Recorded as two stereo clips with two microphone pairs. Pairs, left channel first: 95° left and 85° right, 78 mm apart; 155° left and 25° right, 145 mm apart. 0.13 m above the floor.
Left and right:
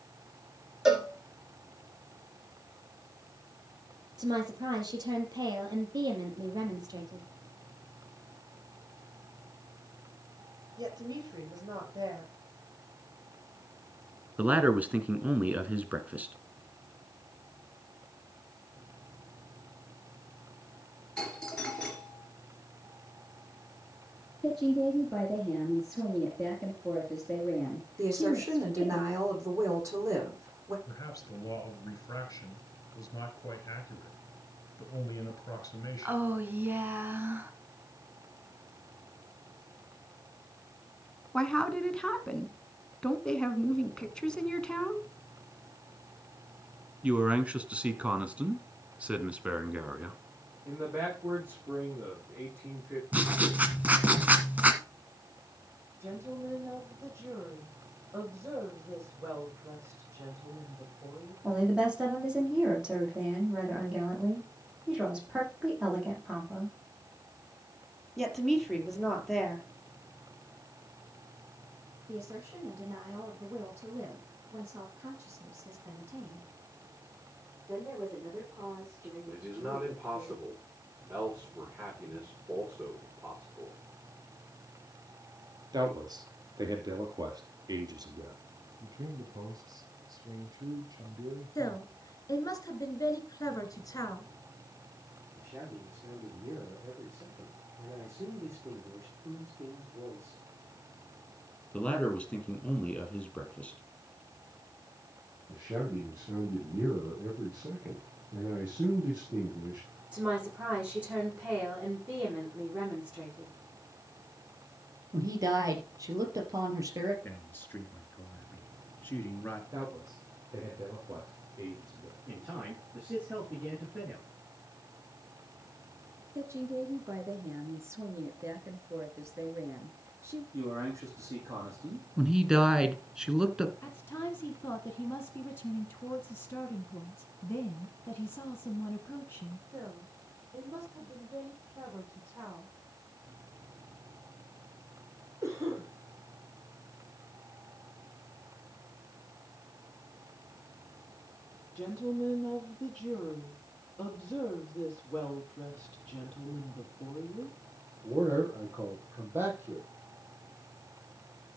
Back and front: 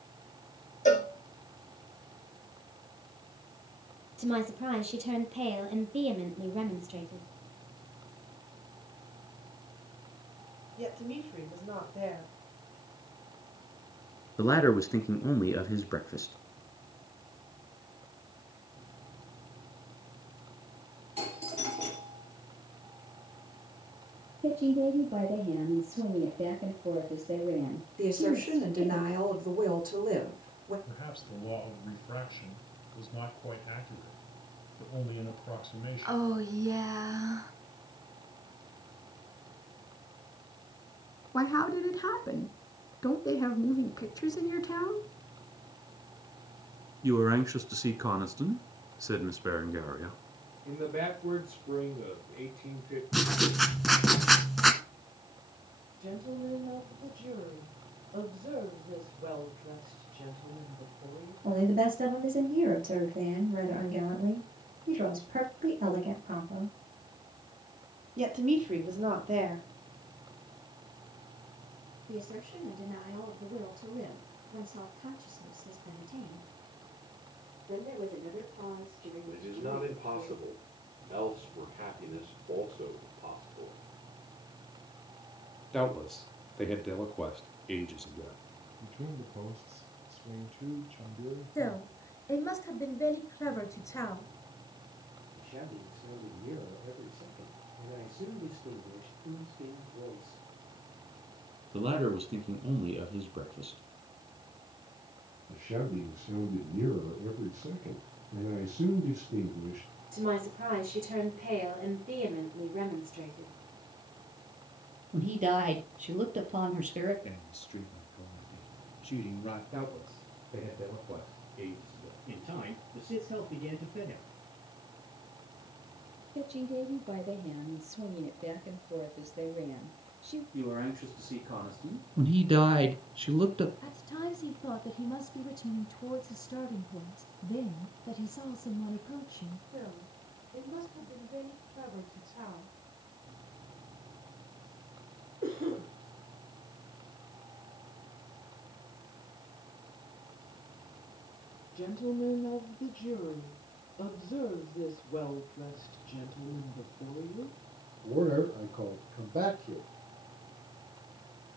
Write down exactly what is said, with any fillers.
To my surprise, she turned pale and vehemently remonstrated. Yet Dmitri was not there. The latter was thinking only of his breakfast. Catching Baby by the hand and swinging it back and forth as they ran. The assertion and denial of the will to live. Perhaps the law of refraction was not quite accurate, but only an approximation. Oh, yeah. Why, how did it happen? Don't they have moving pictures in your town? You are anxious to see Coniston, said Miss Berengaria. In the backward spring of eighteen fifty-six. Gentlemen of the jury, observe this well-dressed gentleman before you. Only the best of them is in here, observed Anne, rather ungallantly. He draws perfectly elegant pampa. Yet Dmitri was not there. The assertion and denial of the will to live when self-consciousness has been attained. Then there was another pause during which... It is not impossible, else were happiness also possible. Doubtless, they had Delaquest ages ago. Between the posts swing two chandeliers. Still, it must have been very clever to tell. The shouting sounded nearer every second, and I soon distinguished Coonskin's voice. The latter was thinking only of his breakfast. The shouting sounded nearer every second, and I soon distinguished... To my surprise, she turned pale and vehemently remonstrated. When he died, she looked upon her spirit and street like calamity, shooting right. Doubtless, they had Delaquest ages ago. In time, the Cid's health began to fail. Catching Davy by the hand and swinging it back and forth as they ran. She... You are anxious to see Coniston? When he died, she looked up... At times he thought that he must be returning towards his starting point. Then, that he saw someone approaching. Still, it must have been very clever to tell. Gentlemen of the jury, observe this well-dressed gentleman before you. Warner, I call, come back here.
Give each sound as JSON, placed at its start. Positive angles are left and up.
{"t": 0.8, "sound": "a cowbell", "azimuth_deg": -170, "distance_m": 2.5}
{"t": 4.2, "sound": "a woman speaking", "azimuth_deg": -60, "distance_m": 3.5}
{"t": 10.8, "sound": "a woman speaking", "azimuth_deg": -60, "distance_m": 4.0}
{"t": 14.4, "sound": "a man speaking", "azimuth_deg": -145, "distance_m": 1.4}
{"t": 21.2, "sound": "a doorbell", "azimuth_deg": 15, "distance_m": 3.0}
{"t": 24.4, "sound": "a woman speaking", "azimuth_deg": 10, "distance_m": 2.5}
{"t": 28.0, "sound": "a woman speaking", "azimuth_deg": -40, "distance_m": 5.5}
{"t": 30.9, "sound": "a man speaking", "azimuth_deg": 115, "distance_m": 2.5}
{"t": 36.0, "sound": "a woman speaking", "azimuth_deg": -60, "distance_m": 1.6}
{"t": 41.3, "sound": "a woman speaking", "azimuth_deg": 155, "distance_m": 1.1}
{"t": 47.0, "sound": "a man speaking", "azimuth_deg": -40, "distance_m": 1.2}
{"t": 50.6, "sound": "a man speaking", "azimuth_deg": -20, "distance_m": 7.5}
{"t": 53.1, "sound": "writing", "azimuth_deg": -115, "distance_m": 1.3}
{"t": 56.0, "sound": "a woman speaking", "azimuth_deg": -30, "distance_m": 7.0}
{"t": 61.4, "sound": "a woman speaking", "azimuth_deg": -10, "distance_m": 5.0}
{"t": 68.2, "sound": "a woman speaking", "azimuth_deg": 5, "distance_m": 3.0}
{"t": 72.1, "sound": "a woman speaking", "azimuth_deg": -25, "distance_m": 6.5}
{"t": 77.7, "sound": "a woman speaking", "azimuth_deg": -30, "distance_m": 7.0}
{"t": 79.3, "sound": "a man speaking", "azimuth_deg": -15, "distance_m": 9.0}
{"t": 85.7, "sound": "a man speaking", "azimuth_deg": -115, "distance_m": 3.0}
{"t": 88.8, "sound": "a man speaking", "azimuth_deg": -60, "distance_m": 2.5}
{"t": 91.5, "sound": "a woman speaking", "azimuth_deg": 95, "distance_m": 2.0}
{"t": 95.3, "sound": "a man speaking", "azimuth_deg": -30, "distance_m": 6.0}
{"t": 101.7, "sound": "a man speaking", "azimuth_deg": 15, "distance_m": 3.5}
{"t": 105.5, "sound": "a man speaking", "azimuth_deg": -25, "distance_m": 4.5}
{"t": 110.1, "sound": "a woman speaking", "azimuth_deg": -15, "distance_m": 8.5}
{"t": 115.1, "sound": "a woman speaking", "azimuth_deg": -45, "distance_m": 3.0}
{"t": 117.2, "sound": "a man speaking", "azimuth_deg": 145, "distance_m": 2.5}
{"t": 119.7, "sound": "a man speaking", "azimuth_deg": -45, "distance_m": 3.0}
{"t": 122.3, "sound": "a man speaking", "azimuth_deg": -20, "distance_m": 8.5}
{"t": 126.3, "sound": "a woman speaking", "azimuth_deg": -45, "distance_m": 2.5}
{"t": 130.5, "sound": "a man speaking", "azimuth_deg": -40, "distance_m": 5.0}
{"t": 132.2, "sound": "a woman speaking", "azimuth_deg": -10, "distance_m": 1.3}
{"t": 133.8, "sound": "a woman speaking", "azimuth_deg": 120, "distance_m": 1.3}
{"t": 139.7, "sound": "a woman speaking", "azimuth_deg": -25, "distance_m": 5.0}
{"t": 145.4, "sound": "a cough", "azimuth_deg": -35, "distance_m": 5.5}
{"t": 151.8, "sound": "a woman speaking", "azimuth_deg": 160, "distance_m": 3.5}
{"t": 158.0, "sound": "a man speaking", "azimuth_deg": -25, "distance_m": 4.5}